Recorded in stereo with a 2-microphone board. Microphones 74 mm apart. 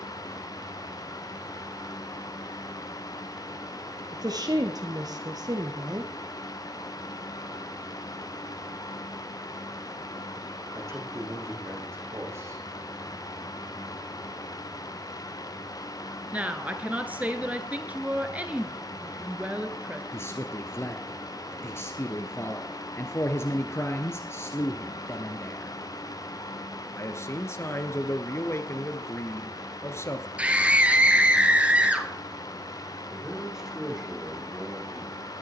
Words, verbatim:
It's a shame to miss this anyway. I took the movie back twice. Now, I cannot say that I think you are anything well at present. He swiftly fled, but they speedily followed, and for his many crimes, slew him then and there. I have seen signs of the reawakening of greed, of self. The village treasurer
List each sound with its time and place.
4.1 s a woman speaking: 55° right (ahead or behind), 2.5 m
10.7 s a man speaking: 40° right (ahead or behind), 6.5 m
16.3 s a woman speaking: 20° right (ahead or behind), 1.6 m
20.1 s a man speaking: 35° left (ahead or behind), 1.6 m
26.9 s a man speaking: 35° left (ahead or behind), 1.5 m
30.4 s a scream: 15° right (ahead or behind), 2 m
33.1 s a man speaking: 5° right (ahead or behind), 5 m